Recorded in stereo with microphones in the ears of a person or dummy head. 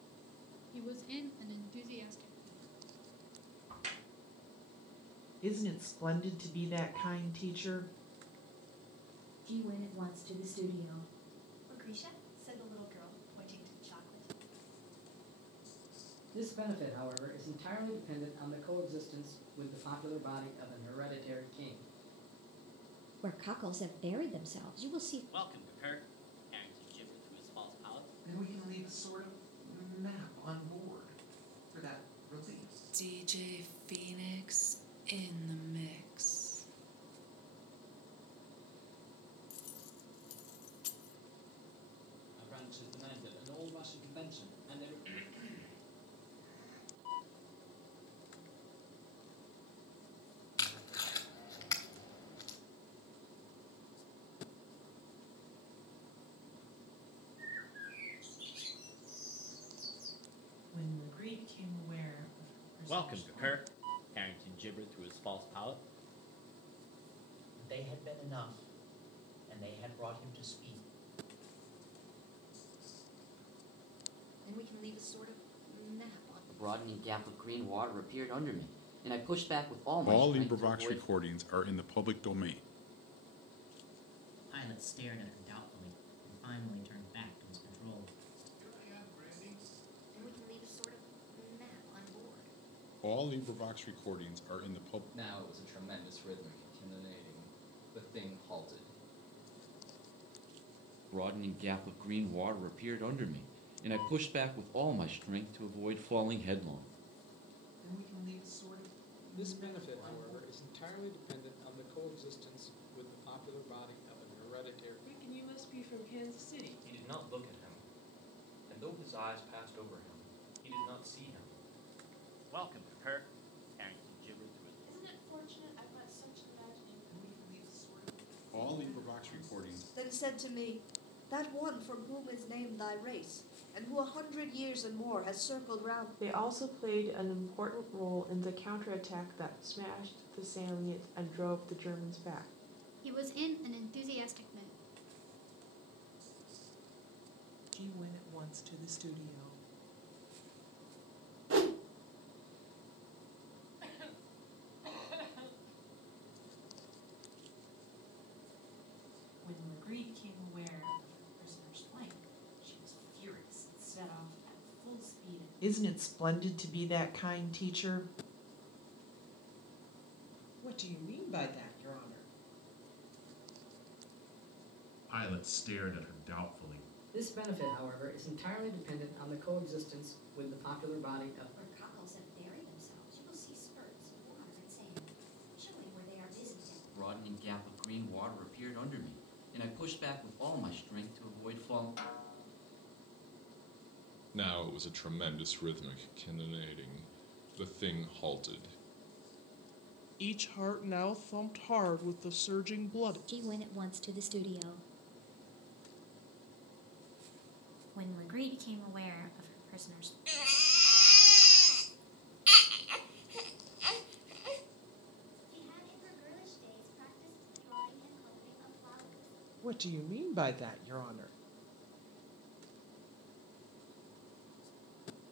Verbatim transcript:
He was in and enthusiastic. Isn't it splendid to be that kind, teacher? He went at once to the studio. Lucretia, said the little girl, pointing to the chocolate. This benefit, however, is entirely dependent on the coexistence with the popular body of an hereditary king. Where cockles have buried themselves, you will see... Welcome, Kirk. Harrington shivered through his false pout. And we can leave a sort of map on board for that release. D J Phoenix in the mix. Our branch has demanded an all-Russian convention, and there... When Marguerite became aware of her... Welcome to Kirk. Harrington gibbered through his false pout. They had been enough, and they had brought him to speak. Then we can leave a sort of map on... A broadening gap of green water appeared under me, and I pushed back with all my All LibriVox recordings are in the public domain. Pilot stared at her doubtfully, and finally turned back to his control. All LibriVox recordings are in the pub... Now it was a tremendous rhythmic continuating. The thing halted. A broadening gap of green water appeared under me, and I pushed back with all my strength to avoid falling headlong. Then we can leave sort of... This benefit, however, is entirely dependent on the coexistence with the popular body of an hereditary... Reckon you must be from Kansas City. He did not look at him, and though his eyes passed over him, he did not see him. Welcome to Kirk. Harrington gibbered through his... Isn't it fortunate I've got such imagination? All LibriVox recordings... Then said to me, that one from whom is named thy race, and who a hundred years and more has circled round... They also played an important role in the counterattack that smashed the salient and drove the Germans back. He was in an enthusiastic mood. She went at once to the studio. When Marguerite became aware of the prisoner's flight, she was furious and set off at full speed. Isn't it splendid to be that kind, teacher? What do you mean by that, Your Honor? Pilot stared at her doubtfully. This benefit, however, is entirely dependent on the coexistence with the popular body of... Where cockles have buried themselves, you will see spurts of water and sand, showing where they are visited. A broadening gap of green water appeared under me, and I pushed back with all my strength to avoid falling. Now it was a tremendous rhythmic cannonading. The thing halted. Each heart now thumped hard with the surging blood. She went at once to the studio. When Marguerite became aware of her prisoners... What do you mean by that, Your Honor?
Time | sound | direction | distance
0.7 | a woman speaking | 30° left (ahead or behind) | 1.0 m
3.7 | a crack | 45° right (ahead or behind) | 3 m
5.4 | a woman speaking | 5° left (ahead or behind) | 0.9 m
9.4 | a woman speaking | 80° right | 2.5 m
11.7 | a woman speaking | 85° right | 6.5 m
16.3 | a man speaking | 65° right (ahead or behind) | 1.7 m
23.2 | a woman speaking | 30° right (ahead or behind) | 0.6 m
25.3 | a man speaking | 70° left (ahead or behind) | 1.4 m
28.2 | a woman speaking | 75° right (ahead or behind) | 2.5 m
32.9 | a woman speaking | 50° right (ahead or behind) | 1.3 m
39.5 | keys jangling | 85° left | 0.8 m
42.4 | a man speaking | 20° right (ahead or behind) | 3.5 m
45.0 | breathing | 45° right (ahead or behind) | 4.5 m
50.6 | tape being pulled | 15° left (ahead or behind) | 1.0 m
57.4 | a bird | 55° right (ahead or behind) | 3 m
60.7 | a woman speaking | 50° right (ahead or behind) | 4.5 m
62.9 | a man speaking | 5° left (ahead or behind) | 0.8 m
67.6 | a man speaking | 30° right (ahead or behind) | 4.5 m
74.5 | a woman speaking | 35° right (ahead or behind) | 2 m
76.5 | a man speaking | 20° right (ahead or behind) | 1.2 m
80.1 | a man speaking | 60° left (ahead or behind) | 0.5 m
84.5 | a man speaking | 80° left | 2 m
88.6 | a man speaking | 80° right | 6 m
90.1 | a woman speaking | 10° right (ahead or behind) | 3 m
93.0 | a man speaking | 35° left (ahead or behind) | 0.8 m
95.1 | a man speaking | 15° right (ahead or behind) | 2.5 m
101.1 | a man speaking | 40° right (ahead or behind) | 0.7 m
107.8 | a woman speaking | 85° right | 4 m
109.4 | a man speaking | 30° left (ahead or behind) | 1.7 m
115.0 | a woman speaking | 45° left (ahead or behind) | 1.5 m
116.8 | a man speaking | 20° right (ahead or behind) | 4.5 m
122.5 | a man speaking | 20° right (ahead or behind) | 0.8 m
124.8 | a woman speaking | 85° right | 6.5 m
127.1 | a woman speaking | 80° right | 6 m
128.5 | a man speaking | 55° left (ahead or behind) | 1.8 m
130.0 | a woman speaking | 25° left (ahead or behind) | 1.7 m
136.2 | a woman speaking | 20° right (ahead or behind) | 1.3 m
143.0 | a woman speaking | 70° right (ahead or behind) | 1.3 m
147.7 | a woman speaking | 85° right | 1.3 m
151.5 | a whoosh | 80° right | 1.2 m
153.8 | a cough | 25° right (ahead or behind) | 1.9 m
159.4 | a woman speaking | 80° right | 6 m
165.6 | a woman speaking | 20° left (ahead or behind) | 0.9 m
170.6 | a woman speaking | 35° left (ahead or behind) | 1.8 m
175.1 | a man speaking | 70° left (ahead or behind) | 2 m
177.1 | a man speaking | 50° right (ahead or behind) | 3 m
181.6 | a woman speaking | 60° right (ahead or behind) | 5.5 m
186.8 | a man speaking | 70° left (ahead or behind) | 1.6 m
192.0 | a snare drum | 55° left (ahead or behind) | 1.6 m
194.3 | a man speaking | 35° right (ahead or behind) | 1.0 m
200.2 | a woman speaking | 40° left (ahead or behind) | 0.5 m
203.3 | a woman speaking | 30° right (ahead or behind) | 0.9 m
207.9 | a woman speaking | 75° right (ahead or behind) | 1.5 m
210.3 | a baby crying | 10° right (ahead or behind) | 1.3 m
215.5 | a woman speaking | 90° right | 7 m
219.6 | a woman speaking | 20° right (ahead or behind) | 0.6 m